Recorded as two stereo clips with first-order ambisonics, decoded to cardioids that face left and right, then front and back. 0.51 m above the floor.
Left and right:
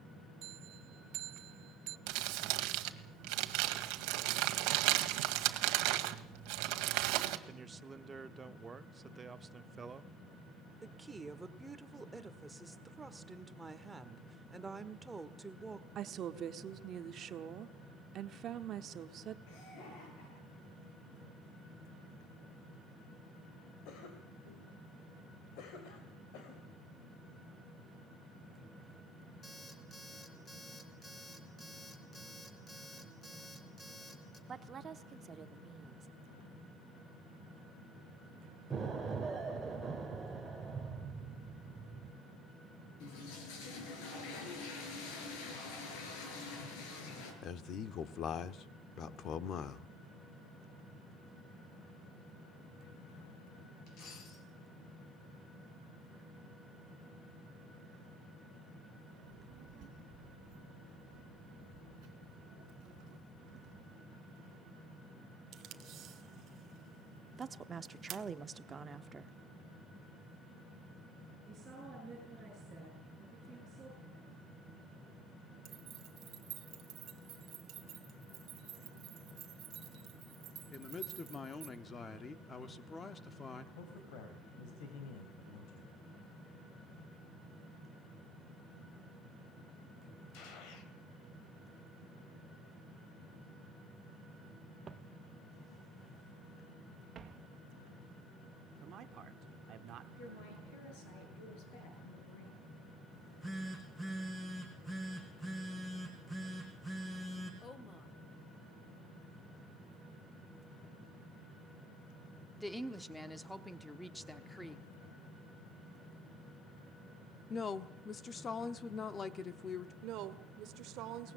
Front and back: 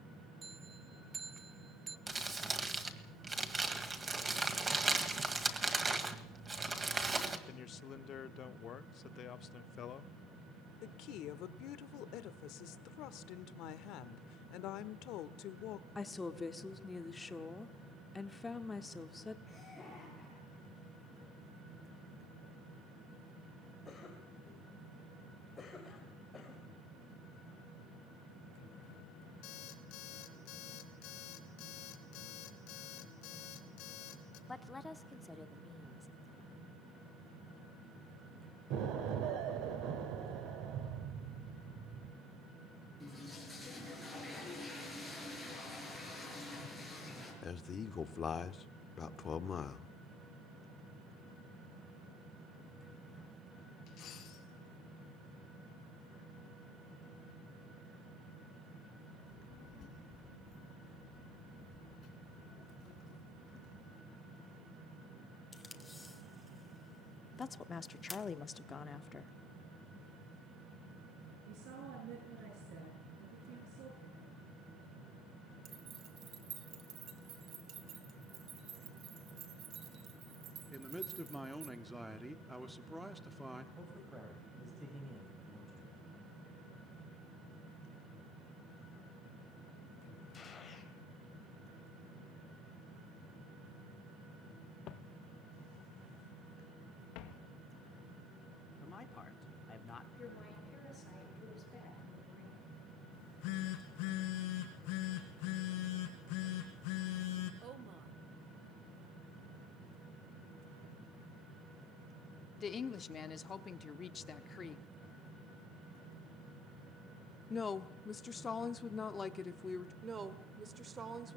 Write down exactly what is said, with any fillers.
Then your cylinder don't work, said the obstinate fellow. The key of a beautiful edifice is thrust into my hand, and I'm told to walk. I saw vessels near the shore, and found myself set. But let us consider the means. As the eagle flies about twelve miles. That's what Master Charlie must have gone after. You saw I meant what I said. You think so? In the midst of my own anxiety, I was surprised to find Hopefully Prairie is digging in. For my part, I have not. Your mind parasite moves back from the brain. Oh my. The Englishman is hoping to reach that creek. No, Mister Stallings would not like it if we were... No, Mister Stallings would...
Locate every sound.
0.4 s a bell: 110° right, 0.5 m
2.1 s crumpling: 105° right, 1.7 m
7.5 s a man speaking: 30° right, 0.7 m
10.8 s a woman speaking: 10° right, 1.3 m
15.9 s a woman speaking: 75° right, 1.1 m
19.5 s laughter: 90° left, 8.5 m
23.9 s a cough: 70° left, 2.5 m
29.4 s an alarm clock: 15° left, 4 m
34.5 s a woman speaking: 70° right, 1.0 m
38.7 s an explosion: 165° right, 2.5 m
43.0 s a toilet flushing: 95° left, 6.5 m
47.4 s a man speaking: 60° left, 0.9 m
53.9 s a dropped coin: 50° left, 3.5 m
59.3 s a child speaking: 50° right, 2 m
65.5 s tape being pulled: 80° right, 1.2 m
67.4 s a woman speaking: 45° right, 0.8 m
71.5 s a woman speaking: 170° right, 8 m
75.7 s keys jangling: 140° right, 2 m
80.7 s a man speaking: 105° left, 0.9 m
83.7 s a man speaking: 100° left, 3 m
90.3 s a gunshot: 75° left, 3 m
94.9 s footsteps: 25° right, 0.7 m; by 97.5 s 20° right, 3 m
98.8 s a man speaking: 60° right, 1.1 m
100.2 s a woman speaking: 70° left, 9.5 m
103.1 s a phone buzzing: 10° left, 4.5 m
107.6 s a woman speaking: 155° left, 1.8 m
112.6 s a woman speaking: 5° left, 1.0 m
117.5 s a woman speaking: 55° left, 0.7 m
120.0 s a woman speaking: 115° right, 1.4 m